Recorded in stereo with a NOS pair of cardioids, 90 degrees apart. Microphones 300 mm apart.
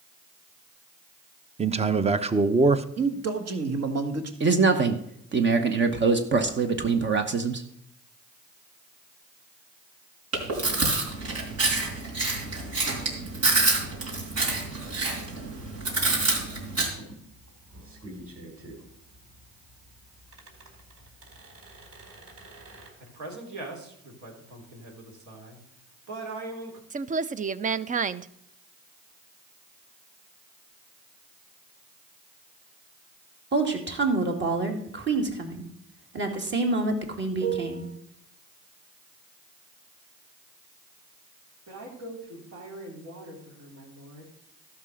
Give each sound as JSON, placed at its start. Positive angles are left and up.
{"t": 1.6, "sound": "a man speaking", "azimuth_deg": -20, "distance_m": 0.8}
{"t": 3.0, "sound": "a man speaking", "azimuth_deg": -55, "distance_m": 2.0}
{"t": 4.4, "sound": "a man speaking", "azimuth_deg": -40, "distance_m": 1.0}
{"t": 10.3, "sound": "chewing", "azimuth_deg": -60, "distance_m": 4.0}
{"t": 17.0, "sound": "a squeak", "azimuth_deg": -50, "distance_m": 4.5}
{"t": 23.0, "sound": "a man speaking", "azimuth_deg": -70, "distance_m": 3.5}
{"t": 26.9, "sound": "a woman speaking", "azimuth_deg": -25, "distance_m": 0.6}
{"t": 33.5, "sound": "a woman speaking", "azimuth_deg": -35, "distance_m": 2.5}
{"t": 37.4, "sound": "a piano", "azimuth_deg": -55, "distance_m": 2.5}
{"t": 41.7, "sound": "a woman speaking", "azimuth_deg": -65, "distance_m": 3.5}